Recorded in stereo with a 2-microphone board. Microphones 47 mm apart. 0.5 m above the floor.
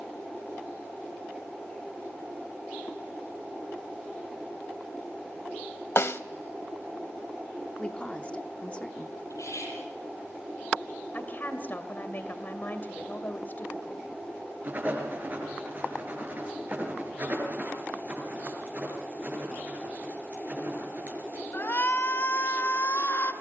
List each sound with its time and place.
6.0 s a snare drum: 60° left (ahead or behind), 0.6 m
7.8 s a woman speaking: 25° left (ahead or behind), 0.9 m
9.3 s cutlery clinking: 85° left, 8 m
11.1 s a woman speaking: 40° left (ahead or behind), 2 m
14.6 s writing: 40° right (ahead or behind), 6 m
21.5 s a shout: 50° left (ahead or behind), 2 m